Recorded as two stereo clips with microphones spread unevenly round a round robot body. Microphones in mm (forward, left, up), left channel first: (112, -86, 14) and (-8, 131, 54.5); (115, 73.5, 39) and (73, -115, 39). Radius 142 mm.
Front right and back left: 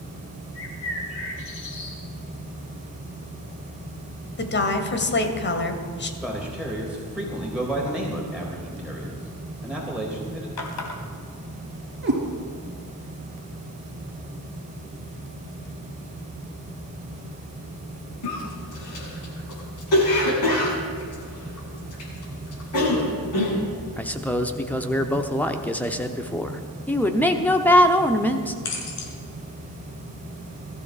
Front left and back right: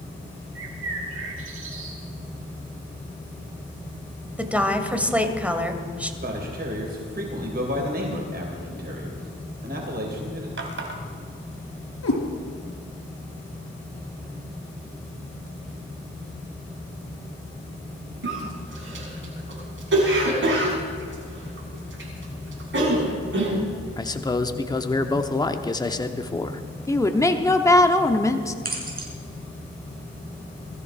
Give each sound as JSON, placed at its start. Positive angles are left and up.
{"t": 0.6, "sound": "a bird", "azimuth_deg": -105, "distance_m": 4.5}
{"t": 4.4, "sound": "a woman speaking", "azimuth_deg": -20, "distance_m": 2.0}
{"t": 6.2, "sound": "a man speaking", "azimuth_deg": -150, "distance_m": 3.0}
{"t": 10.6, "sound": "a running tap", "azimuth_deg": -85, "distance_m": 2.5}
{"t": 12.0, "sound": "a cat meowing", "azimuth_deg": 75, "distance_m": 3.5}
{"t": 18.2, "sound": "a cough", "azimuth_deg": -85, "distance_m": 6.5}
{"t": 24.0, "sound": "a man speaking", "azimuth_deg": 15, "distance_m": 0.9}
{"t": 26.9, "sound": "a woman speaking", "azimuth_deg": 10, "distance_m": 1.2}
{"t": 28.6, "sound": "keys jangling", "azimuth_deg": -65, "distance_m": 4.5}